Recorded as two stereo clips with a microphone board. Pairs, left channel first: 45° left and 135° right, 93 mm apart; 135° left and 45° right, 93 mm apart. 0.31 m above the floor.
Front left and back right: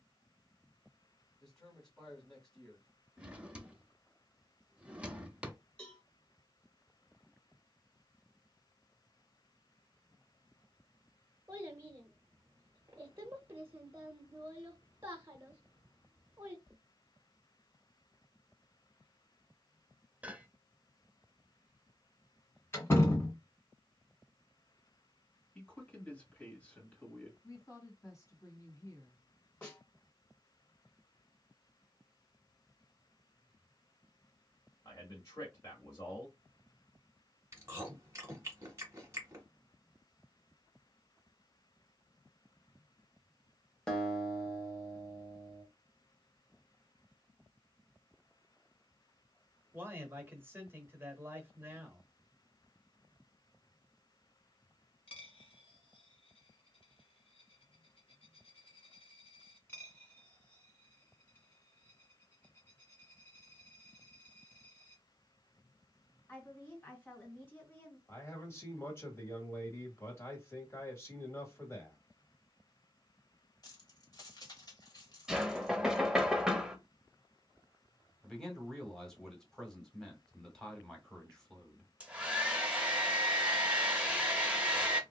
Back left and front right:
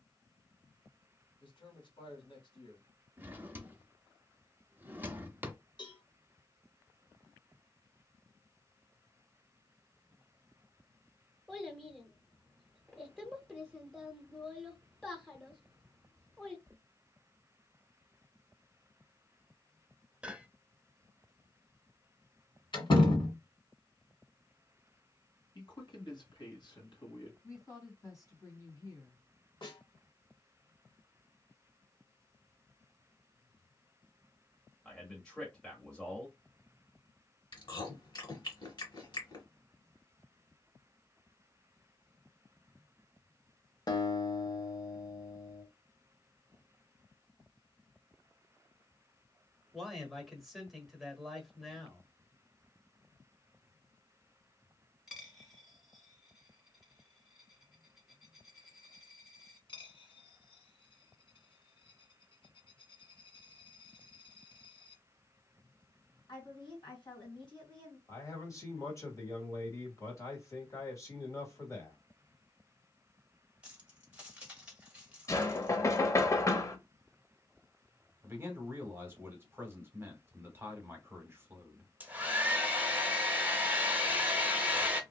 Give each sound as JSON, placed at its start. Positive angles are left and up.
{"t": 1.4, "sound": "a man speaking", "azimuth_deg": 130, "distance_m": 1.8}
{"t": 3.2, "sound": "a drawer", "azimuth_deg": -75, "distance_m": 0.7}
{"t": 5.8, "sound": "a cowbell", "azimuth_deg": 125, "distance_m": 1.9}
{"t": 11.5, "sound": "a child speaking", "azimuth_deg": -150, "distance_m": 0.8}
{"t": 16.7, "sound": "knocking", "azimuth_deg": -95, "distance_m": 0.5}
{"t": 22.7, "sound": "a door slam", "azimuth_deg": 110, "distance_m": 2.0}
{"t": 25.6, "sound": "a man speaking", "azimuth_deg": 120, "distance_m": 1.6}
{"t": 27.4, "sound": "a woman speaking", "azimuth_deg": 95, "distance_m": 2.0}
{"t": 29.6, "sound": "a snare drum", "azimuth_deg": 115, "distance_m": 2.0}
{"t": 34.9, "sound": "a man speaking", "azimuth_deg": 60, "distance_m": 1.4}
{"t": 37.5, "sound": "chewing", "azimuth_deg": 170, "distance_m": 1.5}
{"t": 43.9, "sound": "a guitar", "azimuth_deg": 125, "distance_m": 1.1}
{"t": 49.7, "sound": "a man speaking", "azimuth_deg": -135, "distance_m": 1.1}
{"t": 55.1, "sound": "a dropped coin", "azimuth_deg": 40, "distance_m": 1.2}
{"t": 59.7, "sound": "a dropped coin", "azimuth_deg": 115, "distance_m": 1.7}
{"t": 66.3, "sound": "a woman speaking", "azimuth_deg": 110, "distance_m": 2.0}
{"t": 68.1, "sound": "a man speaking", "azimuth_deg": 100, "distance_m": 2.0}
{"t": 73.6, "sound": "keys jangling", "azimuth_deg": 25, "distance_m": 1.2}
{"t": 75.3, "sound": "knocking", "azimuth_deg": 145, "distance_m": 0.6}
{"t": 78.2, "sound": "a man speaking", "azimuth_deg": -30, "distance_m": 1.4}
{"t": 82.0, "sound": "a hair dryer", "azimuth_deg": -80, "distance_m": 0.9}